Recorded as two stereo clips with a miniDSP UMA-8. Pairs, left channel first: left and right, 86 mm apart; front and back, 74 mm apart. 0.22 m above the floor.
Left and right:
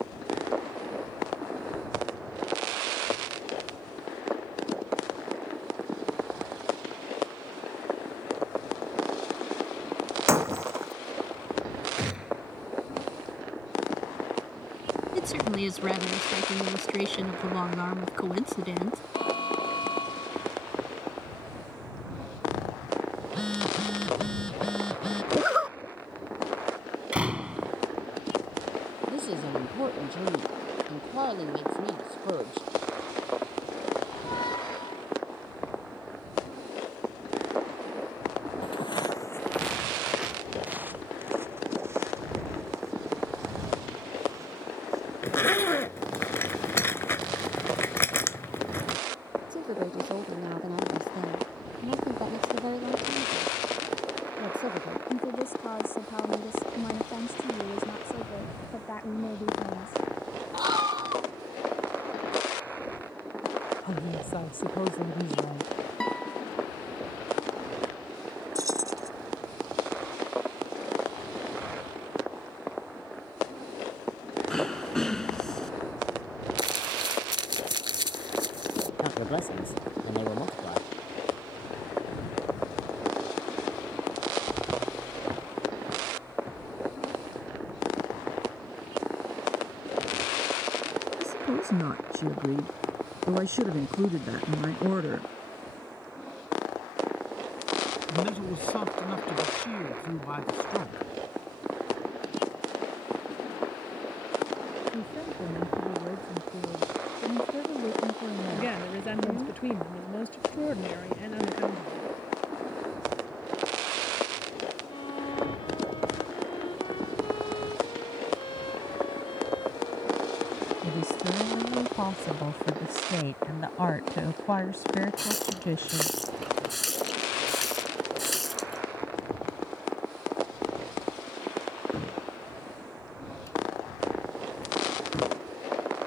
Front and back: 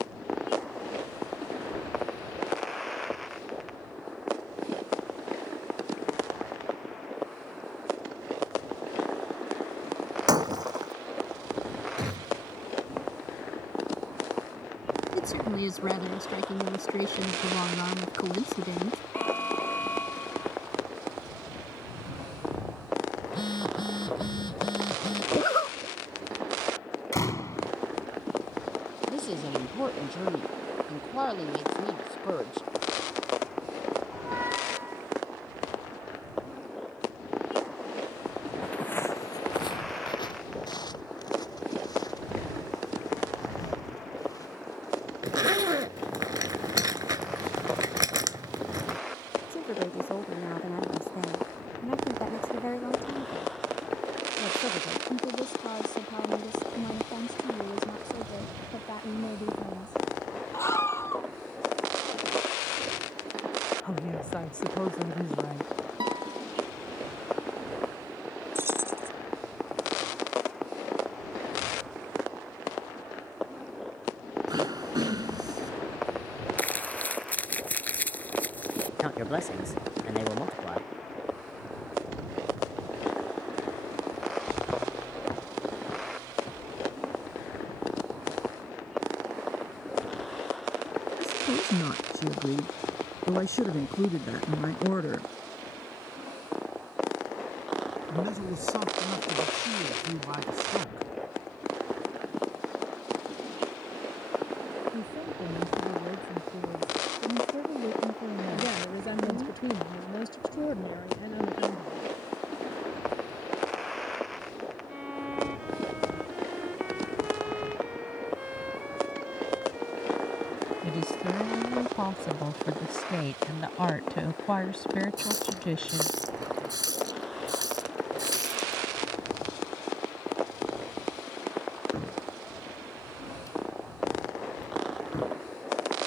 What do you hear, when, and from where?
10.3 s breaking glass: 150° right
12.0 s a gunshot: 170° right
15.1 s a woman speaking: straight ahead
19.1 s an alarm: 65° left
23.3 s a phone buzzing: 10° left
25.3 s a zipper: 15° right
27.1 s a door slam: 20° right
29.1 s a woman speaking: 80° right
34.1 s a squeak: 120° left
38.6 s footsteps: 80° left; by 46.2 s 40° right
45.2 s a zipper: 150° left
49.5 s a woman speaking: 60° right
55.1 s a woman speaking: 25° left
60.5 s a scream: 50° right
63.8 s a woman speaking: 75° left
66.0 s a guitar: 170° left
68.5 s keys jangling: 125° right
74.5 s throat clearing: 175° left
76.6 s crumpling: 65° right
79.0 s a man speaking: 85° left
84.5 s footsteps: 80° right; by 88.5 s 20° right
91.2 s a woman speaking: 40° right
98.1 s a man speaking: 160° left
104.9 s a woman speaking: 170° left
108.5 s a woman speaking: 20° left
114.9 s a violin: 110° left
120.8 s a woman speaking: 70° left
125.2 s a running tap: straight behind
131.9 s a cupboard door: 40° left